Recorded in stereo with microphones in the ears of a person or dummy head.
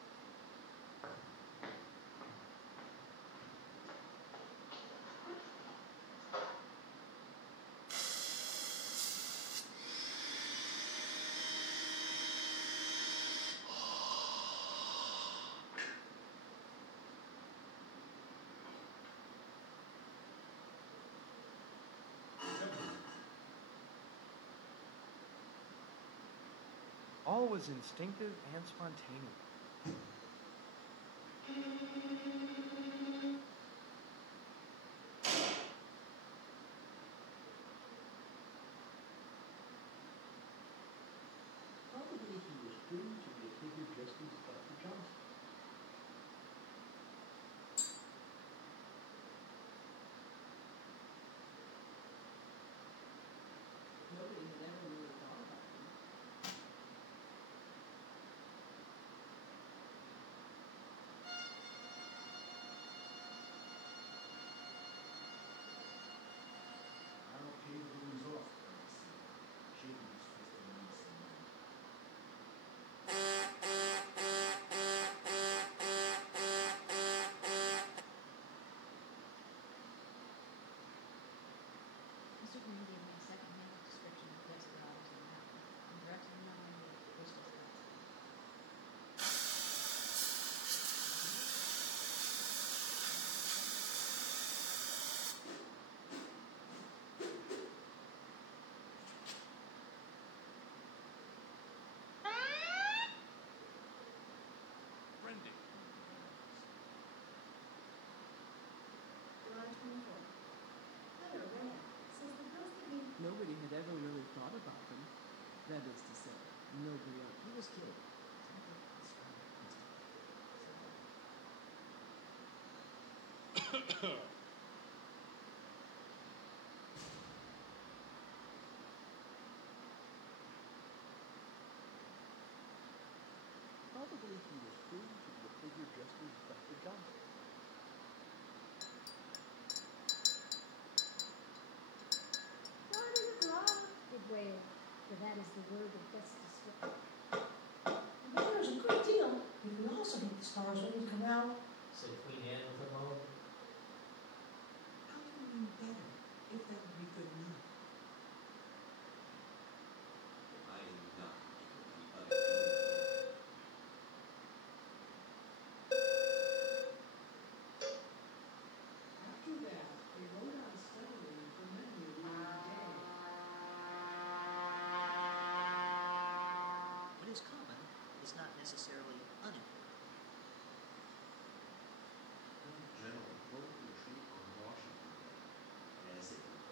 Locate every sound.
1.0 s footsteps: centre (ahead or behind), 3 m; by 6.6 s 30° left (ahead or behind), 6 m
7.9 s breathing: 70° right (ahead or behind), 2 m
9.7 s a blender: 30° right (ahead or behind), 3 m
13.6 s breathing: 65° right (ahead or behind), 1.6 m
15.7 s a clunk: 15° left (ahead or behind), 5.5 m
22.6 s a man speaking: 85° left, 5.5 m
27.2 s a man speaking: 30° right (ahead or behind), 0.5 m
29.8 s knocking: 20° left (ahead or behind), 8 m
31.4 s a violin: 15° right (ahead or behind), 9.5 m
35.2 s a gunshot: 40° right (ahead or behind), 0.9 m
41.9 s a man speaking: 5° right (ahead or behind), 7.5 m
47.8 s tapping: 55° left (ahead or behind), 5 m
54.1 s a woman speaking: 30° left (ahead or behind), 9 m
56.4 s knocking: 80° left, 1.8 m
61.2 s a violin: 15° right (ahead or behind), 7.5 m
67.2 s a man speaking: centre (ahead or behind), 6.5 m
73.1 s an alarm: 30° right (ahead or behind), 0.7 m
82.4 s a woman speaking: 70° left (ahead or behind), 1.2 m
89.2 s breathing: 80° right, 2.0 m
95.4 s a whoosh: 55° left (ahead or behind), 4.5 m
99.0 s a microwave: 70° left (ahead or behind), 4.5 m
102.2 s an alarm: centre (ahead or behind), 0.9 m
105.2 s a man speaking: 65° left (ahead or behind), 1.2 m
109.4 s a woman speaking: 85° right, 3.5 m
113.2 s a woman speaking: 55° right (ahead or behind), 0.6 m
117.4 s a man speaking: 50° left (ahead or behind), 0.9 m
123.5 s a cough: 35° right (ahead or behind), 1.1 m
127.0 s an explosion: 45° left (ahead or behind), 4.5 m
133.9 s a man speaking: 15° right (ahead or behind), 0.7 m
138.8 s a clink: 65° left (ahead or behind), 0.6 m
142.9 s a woman speaking: 60° left (ahead or behind), 1.0 m
146.8 s hammering: 5° right (ahead or behind), 5.5 m
148.2 s a man speaking: 50° left (ahead or behind), 7 m
155.1 s a woman speaking: 80° left, 4.5 m
160.5 s a man speaking: 5° left (ahead or behind), 7 m
162.3 s a phone ringing: 20° left (ahead or behind), 1.2 m
167.8 s a cowbell: 15° right (ahead or behind), 1.3 m
169.2 s a woman speaking: 50° left (ahead or behind), 2.5 m
172.2 s a trumpet: 35° left (ahead or behind), 4.5 m
177.2 s a man speaking: 80° right, 1.3 m
182.6 s a man speaking: 5° left (ahead or behind), 3.5 m